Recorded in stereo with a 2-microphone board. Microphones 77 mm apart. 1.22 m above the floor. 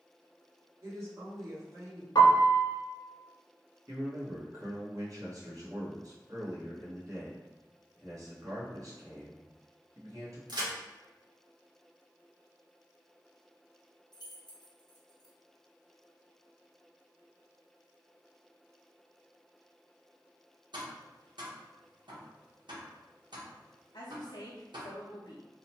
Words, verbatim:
It is only a feigning. He remembered Colonel Winchester's words earlier in the day, and as the darkness came, he began to... As you say, so it will be.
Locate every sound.
0.8 s a woman speaking: 40° right (ahead or behind), 1.5 m
2.1 s a piano: 65° left (ahead or behind), 0.8 m
3.9 s a man speaking: 45° right (ahead or behind), 1.2 m
10.5 s a crack: 65° right (ahead or behind), 0.9 m
14.1 s keys jangling: 60° left (ahead or behind), 0.8 m
20.7 s tapping: 80° right, 0.9 m
23.9 s a woman speaking: 75° left (ahead or behind), 0.5 m